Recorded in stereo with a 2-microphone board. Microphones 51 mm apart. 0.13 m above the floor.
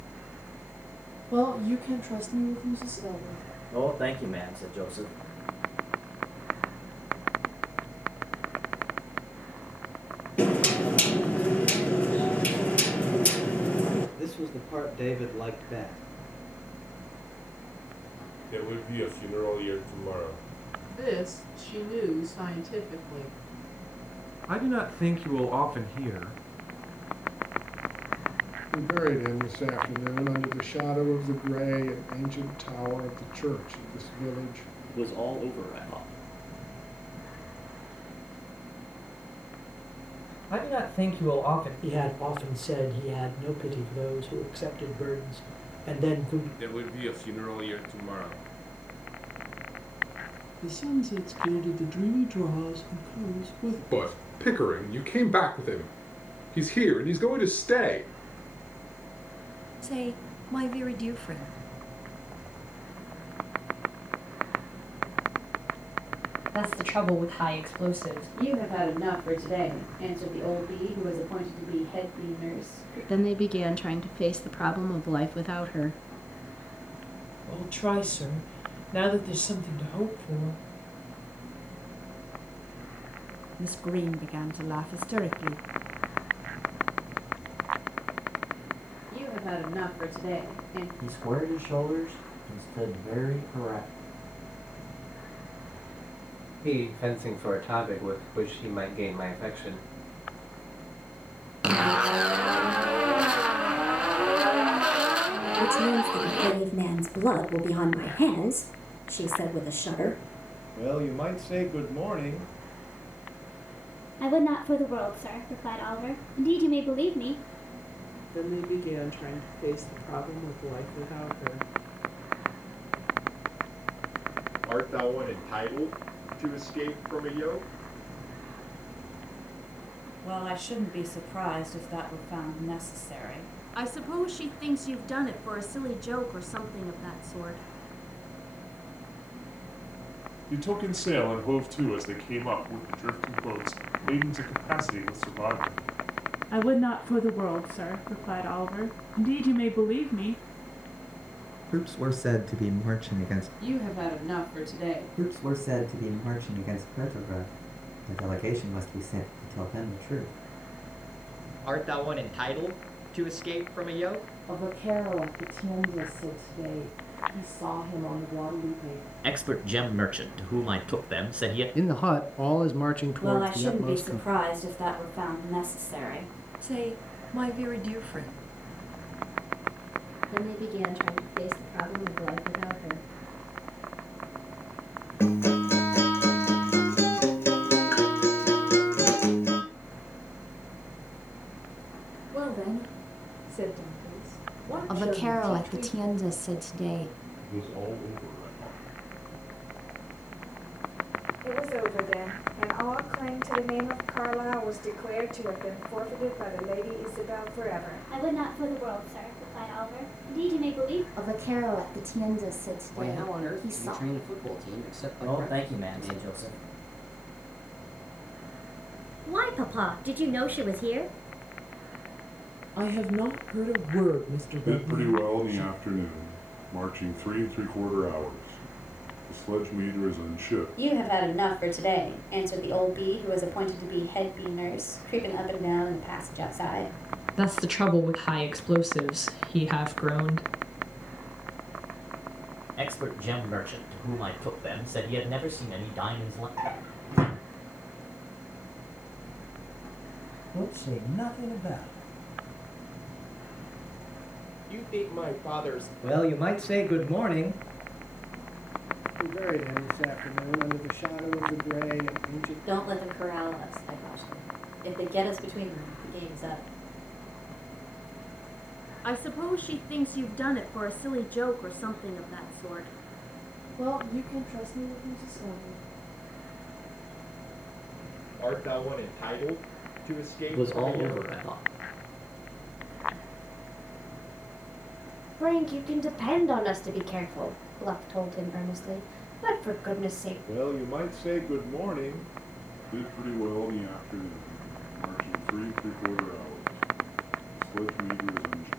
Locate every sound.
1.3 s a woman speaking: 45° right (ahead or behind), 4.5 m; by 3.5 s 40° right (ahead or behind), 6 m
3.7 s a man speaking: 35° right (ahead or behind), 7 m
10.4 s knocking: 30° left (ahead or behind), 2 m
14.2 s a man speaking: centre (ahead or behind), 3.5 m
18.5 s a man speaking: 50° left (ahead or behind), 3.5 m
20.9 s a woman speaking: 15° right (ahead or behind), 7 m
24.5 s a man speaking: 20° right (ahead or behind), 1.8 m
28.7 s a man speaking: 20° left (ahead or behind), 2.5 m
34.9 s a man speaking: 35° left (ahead or behind), 2.5 m
40.5 s a man speaking: 40° left (ahead or behind), 3 m
41.8 s a man speaking: 5° left (ahead or behind), 3.5 m
46.6 s a man speaking: 10° left (ahead or behind), 2 m
50.6 s a woman speaking: 10° left (ahead or behind), 4 m
53.9 s a man speaking: 30° left (ahead or behind), 2.5 m
59.8 s a woman speaking: 15° left (ahead or behind), 1.1 m
66.5 s a woman speaking: 40° right (ahead or behind), 8 m
68.4 s a woman speaking: 25° right (ahead or behind), 4 m
73.1 s a woman speaking: 20° left (ahead or behind), 1.1 m
77.5 s a woman speaking: 20° left (ahead or behind), 2.5 m
83.6 s a woman speaking: 30° right (ahead or behind), 1.3 m
89.1 s a woman speaking: 35° right (ahead or behind), 7 m
91.0 s a man speaking: 50° right (ahead or behind), 5.5 m
96.6 s a man speaking: 40° right (ahead or behind), 7 m
101.6 s a zipper: 20° right (ahead or behind), 1.5 m
105.6 s a woman speaking: 55° left (ahead or behind), 3 m
110.8 s a man speaking: 5° left (ahead or behind), 3 m
114.2 s a woman speaking: 35° left (ahead or behind), 2.5 m
118.3 s a woman speaking: 60° left (ahead or behind), 2.5 m
124.7 s a man speaking: 10° right (ahead or behind), 7.5 m
130.2 s a woman speaking: 5° left (ahead or behind), 3 m
133.8 s a woman speaking: centre (ahead or behind), 1.4 m
140.5 s a man speaking: 5° right (ahead or behind), 3 m
146.5 s a woman speaking: 30° left (ahead or behind), 1.3 m
151.7 s a man speaking: 5° right (ahead or behind), 1.7 m
153.6 s a woman speaking: centre (ahead or behind), 5 m
155.2 s a man speaking: 60° right (ahead or behind), 4 m
161.6 s a man speaking: 10° right (ahead or behind), 1.8 m
164.5 s a woman speaking: 40° right (ahead or behind), 3 m
169.2 s a man speaking: 25° right (ahead or behind), 1.5 m
171.8 s a man speaking: 25° left (ahead or behind), 1.1 m
173.2 s a woman speaking: 40° right (ahead or behind), 4.5 m
176.6 s a woman speaking: 25° right (ahead or behind), 1.4 m
180.3 s a woman speaking: 25° right (ahead or behind), 2.5 m
185.2 s a guitar: 50° left (ahead or behind), 2.5 m
192.3 s a woman speaking: 45° right (ahead or behind), 2.5 m
194.9 s a woman speaking: 5° left (ahead or behind), 1.3 m
197.4 s a man speaking: 25° right (ahead or behind), 3.5 m
201.4 s a woman speaking: 15° right (ahead or behind), 6.5 m
208.1 s a woman speaking: 30° right (ahead or behind), 5 m
211.2 s a woman speaking: 55° right (ahead or behind), 2.5 m
212.9 s a man speaking: 10° right (ahead or behind), 7 m
215.2 s a man speaking: 60° right (ahead or behind), 4 m
219.3 s a woman speaking: 35° right (ahead or behind), 1.7 m
222.8 s a woman speaking: 55° right (ahead or behind), 2 m
224.7 s a man speaking: 60° right (ahead or behind), 3 m
230.8 s a woman speaking: 55° left (ahead or behind), 3.5 m
237.4 s a woman speaking: 5° right (ahead or behind), 1.2 m
242.8 s a man speaking: 45° right (ahead or behind), 6.5 m
246.6 s a drawer: 65° right (ahead or behind), 2.5 m
250.5 s a man speaking: 55° left (ahead or behind), 3.5 m
254.7 s a woman speaking: 25° left (ahead or behind), 2.5 m
256.0 s a man speaking: 15° left (ahead or behind), 2.5 m
259.2 s a man speaking: 50° left (ahead or behind), 2.5 m
262.7 s a woman speaking: 50° right (ahead or behind), 5 m
269.0 s a woman speaking: 35° left (ahead or behind), 1.5 m
273.8 s a woman speaking: 35° right (ahead or behind), 4 m
278.4 s a man speaking: 50° left (ahead or behind), 2.5 m
280.5 s a man speaking: 25° left (ahead or behind), 2 m
285.4 s a woman speaking: 15° right (ahead or behind), 4.5 m
290.5 s a man speaking: 5° left (ahead or behind), 2.5 m
292.9 s a man speaking: 45° left (ahead or behind), 3 m